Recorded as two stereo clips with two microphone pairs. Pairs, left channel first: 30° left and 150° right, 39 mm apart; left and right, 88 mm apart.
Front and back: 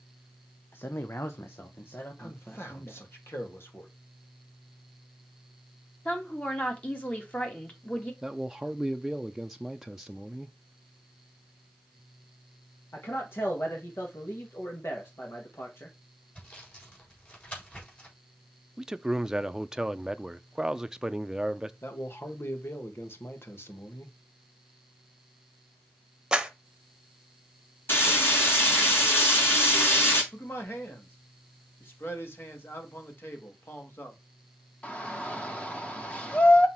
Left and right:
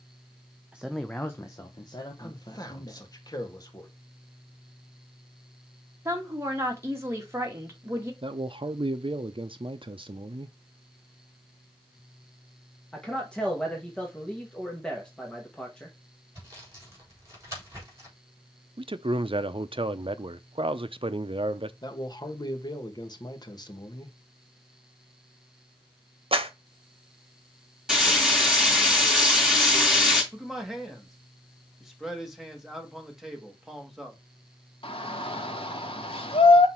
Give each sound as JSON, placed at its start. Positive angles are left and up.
{"t": 0.7, "sound": "a man speaking", "azimuth_deg": -10, "distance_m": 0.6}
{"t": 2.2, "sound": "a man speaking", "azimuth_deg": 45, "distance_m": 1.8}
{"t": 6.0, "sound": "a woman speaking", "azimuth_deg": -25, "distance_m": 2.0}
{"t": 8.2, "sound": "a man speaking", "azimuth_deg": -70, "distance_m": 0.5}
{"t": 12.9, "sound": "a man speaking", "azimuth_deg": 15, "distance_m": 1.5}
{"t": 16.4, "sound": "sawing", "azimuth_deg": -30, "distance_m": 4.0}
{"t": 18.8, "sound": "a man speaking", "azimuth_deg": -75, "distance_m": 0.5}
{"t": 21.8, "sound": "a man speaking", "azimuth_deg": 50, "distance_m": 1.4}
{"t": 26.3, "sound": "a clap", "azimuth_deg": -80, "distance_m": 0.9}
{"t": 27.9, "sound": "frying", "azimuth_deg": -5, "distance_m": 4.0}
{"t": 30.3, "sound": "a man speaking", "azimuth_deg": 0, "distance_m": 1.9}
{"t": 34.8, "sound": "a shout", "azimuth_deg": 80, "distance_m": 1.7}